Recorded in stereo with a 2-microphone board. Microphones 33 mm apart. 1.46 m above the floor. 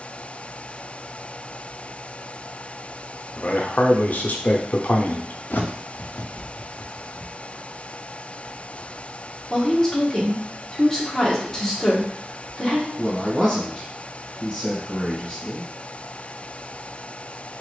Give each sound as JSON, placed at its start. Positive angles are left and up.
{"t": 3.4, "sound": "a man speaking", "side_deg": 50, "distance_m": 0.7}
{"t": 5.5, "sound": "a bird", "side_deg": 70, "distance_m": 0.5}
{"t": 9.5, "sound": "a woman speaking", "side_deg": 10, "distance_m": 1.2}
{"t": 13.0, "sound": "a man speaking", "side_deg": 30, "distance_m": 1.6}